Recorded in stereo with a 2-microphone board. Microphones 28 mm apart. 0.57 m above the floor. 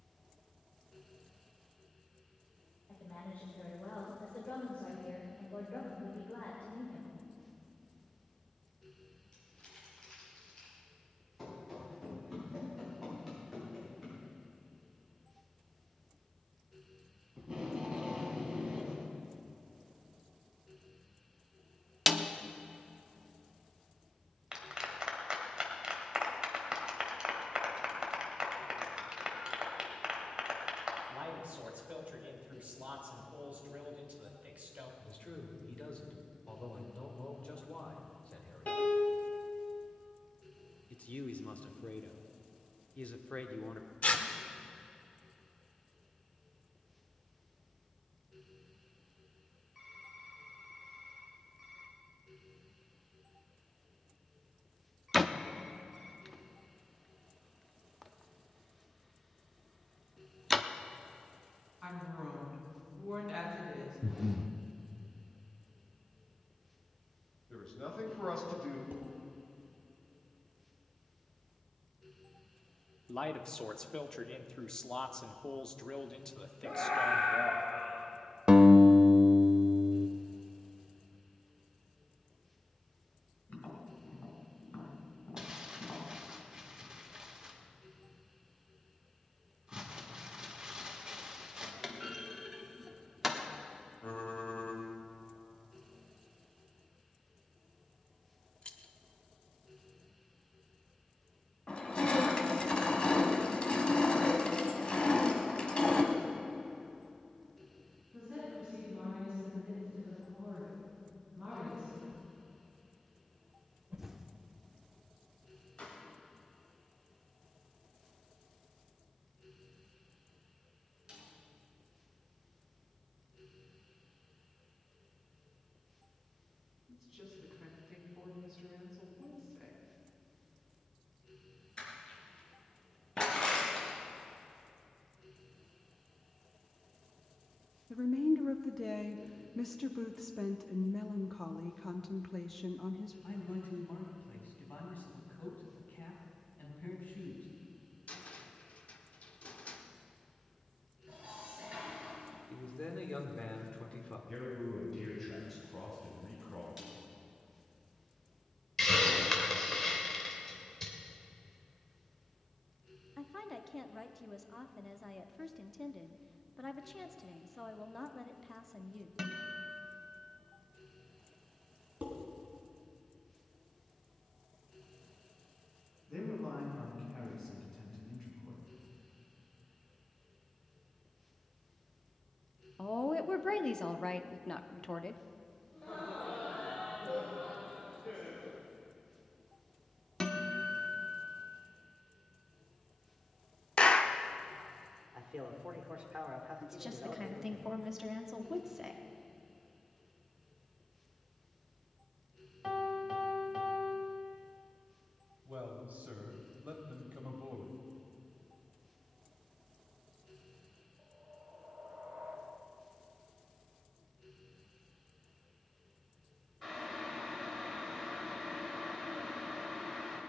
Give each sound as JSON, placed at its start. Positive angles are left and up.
{"t": 2.9, "sound": "a woman speaking", "side_deg": 55, "distance_m": 2.5}
{"t": 9.3, "sound": "crumpling", "side_deg": 25, "distance_m": 6.0}
{"t": 11.4, "sound": "running footsteps", "side_deg": 5, "distance_m": 6.0}
{"t": 17.4, "sound": "tape being pulled", "side_deg": -25, "distance_m": 2.5}
{"t": 22.1, "sound": "a snare drum", "side_deg": -5, "distance_m": 0.7}
{"t": 24.5, "sound": "a clap", "side_deg": -30, "distance_m": 1.8}
{"t": 31.1, "sound": "a man speaking", "side_deg": -60, "distance_m": 2.5}
{"t": 35.0, "sound": "a man speaking", "side_deg": 40, "distance_m": 2.5}
{"t": 38.7, "sound": "a piano", "side_deg": 55, "distance_m": 3.0}
{"t": 40.9, "sound": "a man speaking", "side_deg": 55, "distance_m": 1.0}
{"t": 44.0, "sound": "tearing paper", "side_deg": 50, "distance_m": 1.0}
{"t": 49.8, "sound": "typing on a keyboard", "side_deg": -10, "distance_m": 1.8}
{"t": 55.1, "sound": "a door slam", "side_deg": 0, "distance_m": 0.6}
{"t": 61.8, "sound": "a woman speaking", "side_deg": -10, "distance_m": 4.5}
{"t": 64.0, "sound": "breathing", "side_deg": -5, "distance_m": 0.7}
{"t": 67.5, "sound": "a man speaking", "side_deg": 20, "distance_m": 3.0}
{"t": 68.9, "sound": "dishes clattering", "side_deg": -80, "distance_m": 2.0}
{"t": 73.1, "sound": "a man speaking", "side_deg": 20, "distance_m": 0.8}
{"t": 76.6, "sound": "a scream", "side_deg": 10, "distance_m": 3.5}
{"t": 78.5, "sound": "a guitar", "side_deg": -35, "distance_m": 0.6}
{"t": 83.5, "sound": "tapping", "side_deg": 70, "distance_m": 3.0}
{"t": 85.4, "sound": "crumpling", "side_deg": -25, "distance_m": 1.8}
{"t": 91.8, "sound": "a clunk", "side_deg": -5, "distance_m": 1.2}
{"t": 94.0, "sound": "typing on a keyboard", "side_deg": 65, "distance_m": 2.5}
{"t": 98.6, "sound": "keys jangling", "side_deg": 40, "distance_m": 0.7}
{"t": 101.7, "sound": "crushing", "side_deg": 40, "distance_m": 1.6}
{"t": 108.1, "sound": "a woman speaking", "side_deg": -20, "distance_m": 6.0}
{"t": 112.1, "sound": "a whoosh", "side_deg": -75, "distance_m": 1.3}
{"t": 114.0, "sound": "an explosion", "side_deg": -10, "distance_m": 0.8}
{"t": 115.8, "sound": "a pop", "side_deg": 40, "distance_m": 3.5}
{"t": 121.1, "sound": "a snare drum", "side_deg": -25, "distance_m": 6.5}
{"t": 126.9, "sound": "a woman speaking", "side_deg": -5, "distance_m": 4.0}
{"t": 131.8, "sound": "crushing", "side_deg": 30, "distance_m": 3.5}
{"t": 137.9, "sound": "a woman speaking", "side_deg": 5, "distance_m": 0.6}
{"t": 143.2, "sound": "a man speaking", "side_deg": 80, "distance_m": 3.5}
{"t": 148.1, "sound": "a cupboard door", "side_deg": 55, "distance_m": 1.1}
{"t": 151.1, "sound": "dishes clattering", "side_deg": -50, "distance_m": 5.5}
{"t": 152.5, "sound": "a man speaking", "side_deg": 45, "distance_m": 1.8}
{"t": 154.3, "sound": "a man speaking", "side_deg": 5, "distance_m": 3.0}
{"t": 156.8, "sound": "a snare drum", "side_deg": -15, "distance_m": 4.0}
{"t": 158.8, "sound": "a hiss", "side_deg": 15, "distance_m": 2.5}
{"t": 163.2, "sound": "a woman speaking", "side_deg": 5, "distance_m": 0.8}
{"t": 169.2, "sound": "a guitar", "side_deg": -10, "distance_m": 1.3}
{"t": 172.0, "sound": "dishes clattering", "side_deg": -45, "distance_m": 3.5}
{"t": 176.1, "sound": "a man speaking", "side_deg": 10, "distance_m": 6.0}
{"t": 182.8, "sound": "a woman speaking", "side_deg": 25, "distance_m": 0.6}
{"t": 185.7, "sound": "laughter", "side_deg": 30, "distance_m": 2.5}
{"t": 190.2, "sound": "a guitar", "side_deg": 20, "distance_m": 1.3}
{"t": 193.8, "sound": "a clap", "side_deg": 40, "distance_m": 0.7}
{"t": 195.1, "sound": "a man speaking", "side_deg": -45, "distance_m": 1.9}
{"t": 196.6, "sound": "a woman speaking", "side_deg": -15, "distance_m": 1.1}
{"t": 202.6, "sound": "a piano", "side_deg": -20, "distance_m": 1.6}
{"t": 205.4, "sound": "a man speaking", "side_deg": -70, "distance_m": 2.5}
{"t": 211.0, "sound": "a whoosh", "side_deg": -50, "distance_m": 1.9}
{"t": 216.6, "sound": "boiling", "side_deg": 5, "distance_m": 3.0}